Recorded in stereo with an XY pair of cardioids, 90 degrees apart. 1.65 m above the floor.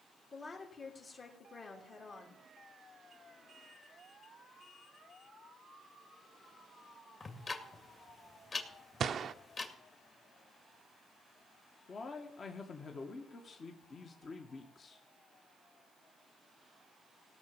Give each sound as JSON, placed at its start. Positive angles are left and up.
{"t": 0.3, "sound": "a woman speaking", "azimuth_deg": 55, "distance_m": 2.5}
{"t": 7.2, "sound": "ticking", "azimuth_deg": 40, "distance_m": 2.0}
{"t": 9.0, "sound": "a gunshot", "azimuth_deg": -60, "distance_m": 0.7}
{"t": 11.9, "sound": "a man speaking", "azimuth_deg": 45, "distance_m": 1.6}